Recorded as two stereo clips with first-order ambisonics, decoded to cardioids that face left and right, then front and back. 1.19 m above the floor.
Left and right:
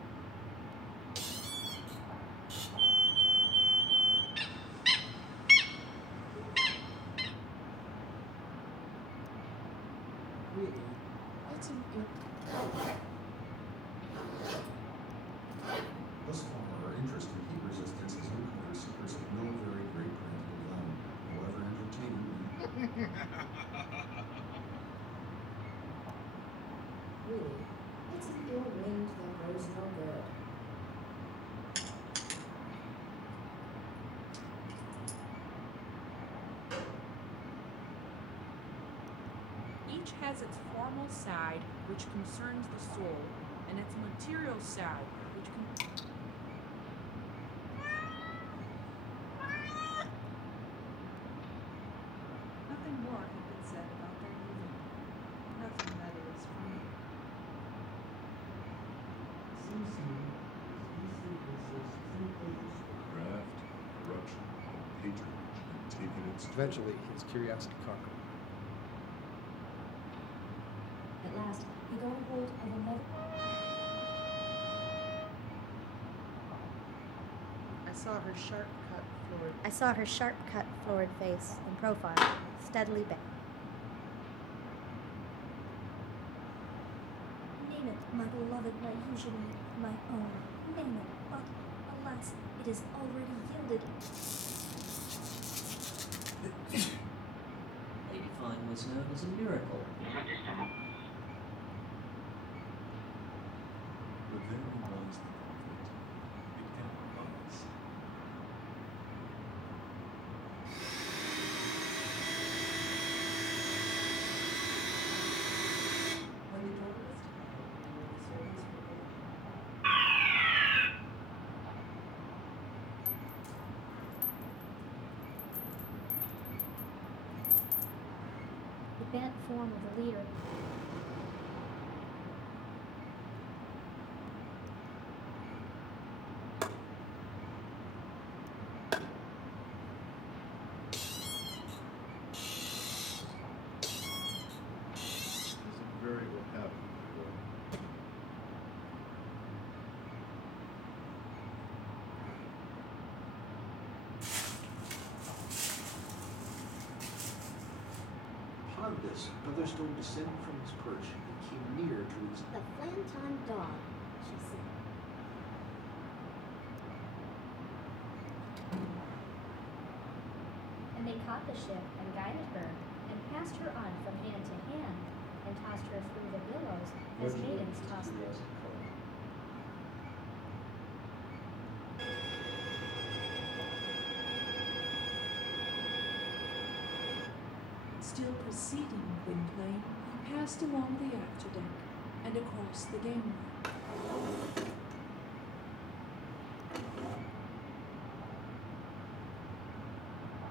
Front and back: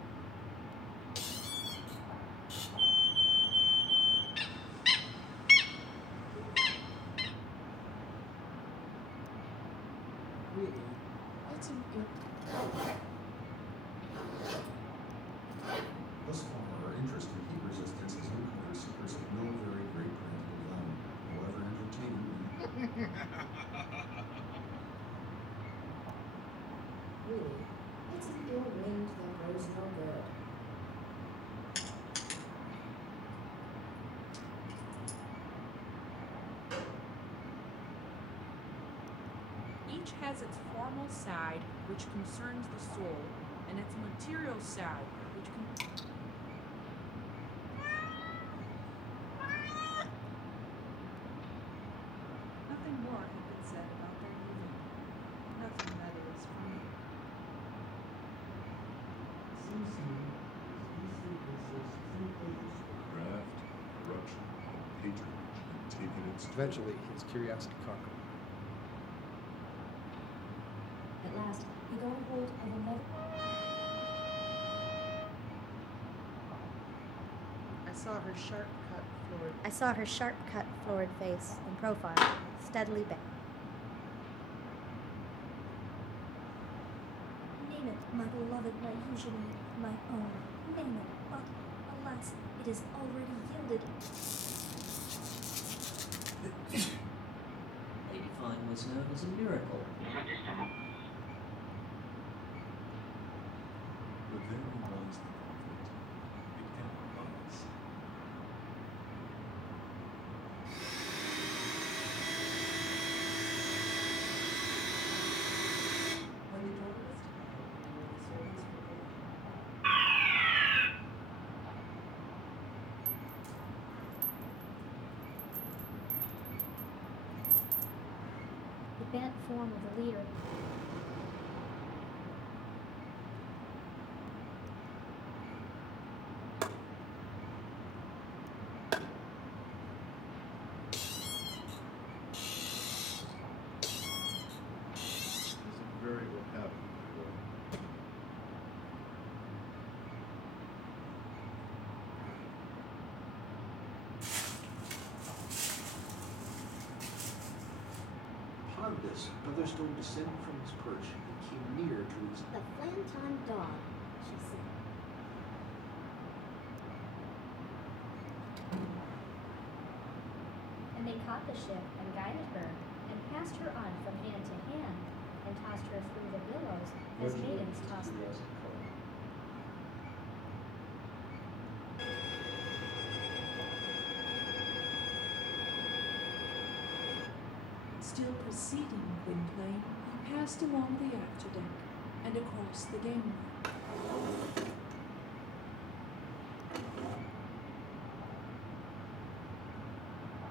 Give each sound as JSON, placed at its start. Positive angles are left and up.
{"t": 1.1, "sound": "a squeak", "azimuth_deg": -45, "distance_m": 2.0}
{"t": 2.8, "sound": "a fire alarm", "azimuth_deg": -120, "distance_m": 7.5}
{"t": 4.4, "sound": "a bird", "azimuth_deg": -5, "distance_m": 0.9}
{"t": 10.5, "sound": "a woman speaking", "azimuth_deg": -45, "distance_m": 1.5}
{"t": 12.2, "sound": "a zipper", "azimuth_deg": -90, "distance_m": 7.0}
{"t": 16.2, "sound": "a man speaking", "azimuth_deg": -130, "distance_m": 7.5}
{"t": 22.6, "sound": "laughter", "azimuth_deg": 55, "distance_m": 1.4}
{"t": 27.2, "sound": "a woman speaking", "azimuth_deg": -140, "distance_m": 4.0}
{"t": 31.8, "sound": "crushing", "azimuth_deg": -60, "distance_m": 3.0}
{"t": 36.7, "sound": "a gunshot", "azimuth_deg": -125, "distance_m": 9.0}
{"t": 39.9, "sound": "a woman speaking", "azimuth_deg": -100, "distance_m": 1.0}
{"t": 45.8, "sound": "dripping", "azimuth_deg": 85, "distance_m": 1.0}
{"t": 47.8, "sound": "a cat meowing", "azimuth_deg": 25, "distance_m": 0.7}
{"t": 52.6, "sound": "a woman speaking", "azimuth_deg": 170, "distance_m": 1.2}
{"t": 55.8, "sound": "snoring", "azimuth_deg": 60, "distance_m": 1.5}
{"t": 59.5, "sound": "a man speaking", "azimuth_deg": -125, "distance_m": 9.0}
{"t": 63.1, "sound": "a man speaking", "azimuth_deg": 0, "distance_m": 4.0}
{"t": 66.5, "sound": "a man speaking", "azimuth_deg": 70, "distance_m": 0.8}
{"t": 71.2, "sound": "a woman speaking", "azimuth_deg": -40, "distance_m": 3.5}
{"t": 73.1, "sound": "a trumpet", "azimuth_deg": -120, "distance_m": 1.3}
{"t": 77.9, "sound": "a woman speaking", "azimuth_deg": -95, "distance_m": 0.9}
{"t": 79.6, "sound": "a woman speaking", "azimuth_deg": -110, "distance_m": 0.6}
{"t": 82.2, "sound": "a clap", "azimuth_deg": 15, "distance_m": 2.5}
{"t": 87.6, "sound": "a woman speaking", "azimuth_deg": -120, "distance_m": 1.8}
{"t": 94.0, "sound": "a squeak", "azimuth_deg": 15, "distance_m": 1.3}
{"t": 96.4, "sound": "a sneeze", "azimuth_deg": 110, "distance_m": 1.3}
{"t": 98.0, "sound": "a man speaking", "azimuth_deg": -40, "distance_m": 1.9}
{"t": 100.0, "sound": "a man speaking", "azimuth_deg": -115, "distance_m": 4.0}
{"t": 104.3, "sound": "a man speaking", "azimuth_deg": -65, "distance_m": 3.0}
{"t": 110.7, "sound": "a blender", "azimuth_deg": -110, "distance_m": 8.0}
{"t": 116.5, "sound": "a woman speaking", "azimuth_deg": -85, "distance_m": 8.0}
{"t": 119.8, "sound": "a fire alarm", "azimuth_deg": -120, "distance_m": 2.0}
{"t": 123.0, "sound": "a rattle", "azimuth_deg": 135, "distance_m": 0.8}
{"t": 129.0, "sound": "a woman speaking", "azimuth_deg": -50, "distance_m": 1.1}
{"t": 130.3, "sound": "an explosion", "azimuth_deg": -140, "distance_m": 3.5}
{"t": 136.6, "sound": "chopping", "azimuth_deg": -140, "distance_m": 1.6}
{"t": 140.9, "sound": "a squeak", "azimuth_deg": 0, "distance_m": 1.4}
{"t": 145.6, "sound": "a man speaking", "azimuth_deg": 45, "distance_m": 1.6}
{"t": 147.7, "sound": "a thud", "azimuth_deg": -35, "distance_m": 5.0}
{"t": 154.2, "sound": "footsteps", "azimuth_deg": -135, "distance_m": 5.5}
{"t": 158.6, "sound": "a man speaking", "azimuth_deg": -130, "distance_m": 3.5}
{"t": 162.5, "sound": "a woman speaking", "azimuth_deg": 0, "distance_m": 1.0}
{"t": 168.6, "sound": "a door slam", "azimuth_deg": -155, "distance_m": 2.5}
{"t": 170.9, "sound": "a woman speaking", "azimuth_deg": -45, "distance_m": 3.5}
{"t": 177.1, "sound": "a man speaking", "azimuth_deg": -140, "distance_m": 7.5}
{"t": 182.0, "sound": "a violin", "azimuth_deg": -30, "distance_m": 1.2}
{"t": 188.0, "sound": "a woman speaking", "azimuth_deg": 10, "distance_m": 3.0}
{"t": 193.6, "sound": "a drawer", "azimuth_deg": -150, "distance_m": 2.0}